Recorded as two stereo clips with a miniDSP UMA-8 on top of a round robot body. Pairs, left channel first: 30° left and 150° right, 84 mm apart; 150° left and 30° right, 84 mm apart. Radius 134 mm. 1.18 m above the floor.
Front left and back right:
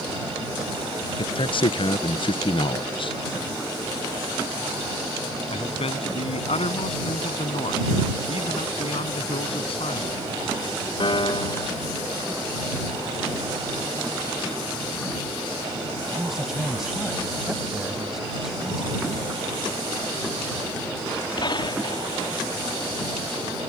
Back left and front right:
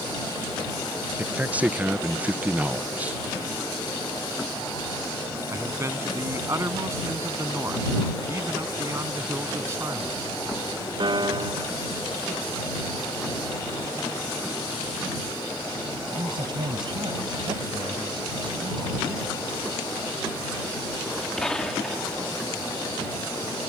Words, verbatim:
A taxi cab in fifteen hours. I have been to the uttermost ends of the north, even up beyond the hills of silence.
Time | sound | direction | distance
1.2 | a man speaking | 45° left | ?
5.5 | a man speaking | 30° left | ?
11.0 | a piano | 5° left | ?
16.1 | a man speaking | 65° right | ?
21.4 | a gunshot | 65° left | ?